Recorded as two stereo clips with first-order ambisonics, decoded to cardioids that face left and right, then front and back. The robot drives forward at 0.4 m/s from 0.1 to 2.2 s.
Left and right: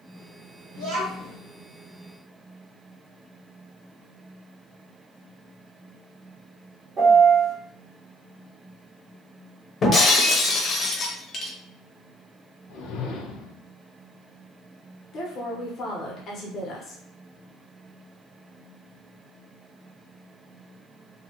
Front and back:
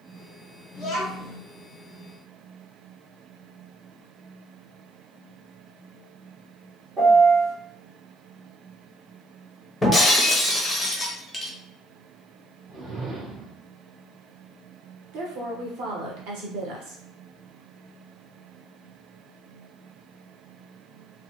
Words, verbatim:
Yes. Therefore we followed as he bid us.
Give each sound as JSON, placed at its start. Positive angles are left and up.
{"t": 0.7, "sound": "a child speaking", "azimuth_deg": -55, "distance_m": 1.7}
{"t": 7.0, "sound": "a piano", "azimuth_deg": -140, "distance_m": 1.1}
{"t": 9.8, "sound": "breaking glass", "azimuth_deg": 75, "distance_m": 0.6}
{"t": 12.7, "sound": "a whoosh", "azimuth_deg": 120, "distance_m": 0.6}
{"t": 15.1, "sound": "a woman speaking", "azimuth_deg": 145, "distance_m": 1.0}